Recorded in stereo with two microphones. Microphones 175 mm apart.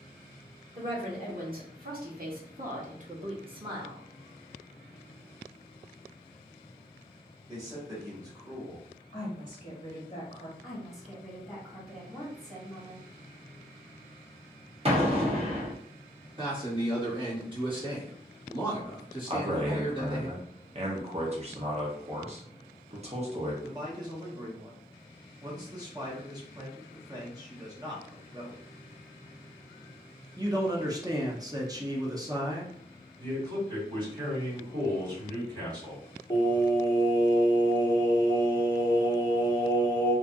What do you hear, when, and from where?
0.8 s a woman speaking: 55° right (ahead or behind), 1.6 m; by 4.0 s 15° right (ahead or behind), 0.9 m
7.5 s a man speaking: 20° right (ahead or behind), 1.4 m
9.1 s a woman speaking: 30° left (ahead or behind), 1.3 m
10.6 s a woman speaking: centre (ahead or behind), 1.5 m
14.8 s an explosion: 35° right (ahead or behind), 0.8 m
16.4 s a man speaking: 30° right (ahead or behind), 1.3 m
19.3 s a man speaking: 40° right (ahead or behind), 0.8 m
23.6 s a man speaking: 20° right (ahead or behind), 0.8 m
30.4 s a man speaking: 20° right (ahead or behind), 0.6 m
33.2 s a man speaking: 25° right (ahead or behind), 1.9 m
36.3 s singing: 25° left (ahead or behind), 1.0 m